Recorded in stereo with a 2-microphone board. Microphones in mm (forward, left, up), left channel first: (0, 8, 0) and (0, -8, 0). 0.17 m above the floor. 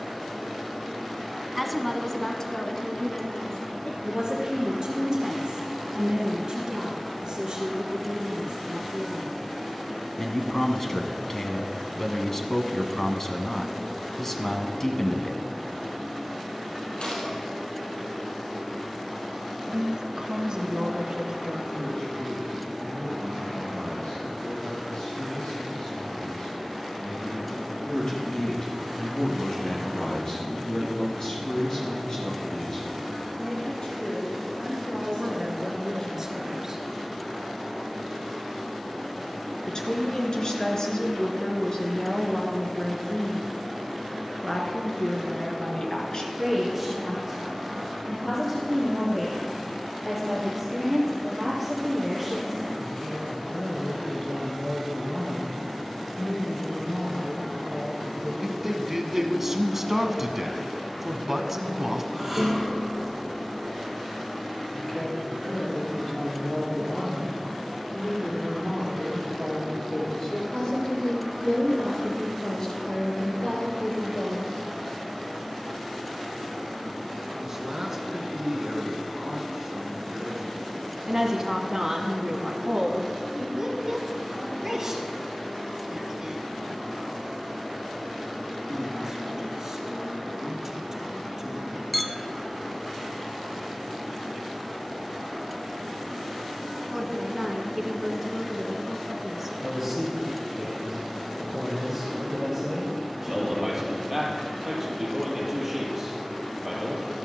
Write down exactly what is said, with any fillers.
As her mother was about to go into a human being's name. It was a feeling too intense, unknown, too dark, associated with the demons in that building. And you promised her, Tanya, whether you spoke your promise or not. His smile deepened a bit. Comes in your were to eat and more bush flies, level up the sprays of the stuff trees. Make it good, and flies around on little stars. Between the interstices of wicker was a narrow line of gray green, lacking here and there by the action. Rage, she thought, and positively more weight, as by the experience of the lapse of the year she had spent. If they did, they would soon starve to death, for butts and blossoms. And as he talked on, he grew more cold. It really is celebration. Towards the design, giving birth to a little puppies. I was secretly the point is, what did I say? Tell the high school back. I'm simply going into shapes. By the way,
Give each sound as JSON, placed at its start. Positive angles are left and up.
{"t": 1.6, "sound": "a woman speaking", "side_deg": -5, "distance_m": 1.3}
{"t": 4.0, "sound": "a woman speaking", "side_deg": -20, "distance_m": 2.5}
{"t": 10.2, "sound": "a man speaking", "side_deg": 20, "distance_m": 1.1}
{"t": 17.0, "sound": "a gunshot", "side_deg": 75, "distance_m": 3.0}
{"t": 19.7, "sound": "a woman speaking", "side_deg": -50, "distance_m": 1.8}
{"t": 21.7, "sound": "a man speaking", "side_deg": 75, "distance_m": 5.0}
{"t": 27.9, "sound": "a man speaking", "side_deg": 45, "distance_m": 5.5}
{"t": 33.4, "sound": "a woman speaking", "side_deg": 55, "distance_m": 4.5}
{"t": 35.1, "sound": "a woman speaking", "side_deg": -30, "distance_m": 2.0}
{"t": 39.7, "sound": "a woman speaking", "side_deg": 40, "distance_m": 2.5}
{"t": 46.4, "sound": "a woman speaking", "side_deg": 0, "distance_m": 3.0}
{"t": 52.8, "sound": "a man speaking", "side_deg": 55, "distance_m": 2.5}
{"t": 58.4, "sound": "a man speaking", "side_deg": -20, "distance_m": 1.3}
{"t": 62.1, "sound": "dishes clattering", "side_deg": -5, "distance_m": 4.0}
{"t": 64.7, "sound": "a man speaking", "side_deg": 40, "distance_m": 3.0}
{"t": 70.5, "sound": "a woman speaking", "side_deg": 40, "distance_m": 3.0}
{"t": 77.4, "sound": "a man speaking", "side_deg": -25, "distance_m": 2.0}
{"t": 81.1, "sound": "a woman speaking", "side_deg": -25, "distance_m": 1.3}
{"t": 83.6, "sound": "a woman speaking", "side_deg": -20, "distance_m": 3.5}
{"t": 88.7, "sound": "a man speaking", "side_deg": -40, "distance_m": 2.5}
{"t": 91.9, "sound": "a clink", "side_deg": 0, "distance_m": 0.6}
{"t": 96.8, "sound": "a woman speaking", "side_deg": -10, "distance_m": 2.0}
{"t": 99.6, "sound": "a man speaking", "side_deg": -5, "distance_m": 3.0}
{"t": 103.3, "sound": "a man speaking", "side_deg": -5, "distance_m": 4.5}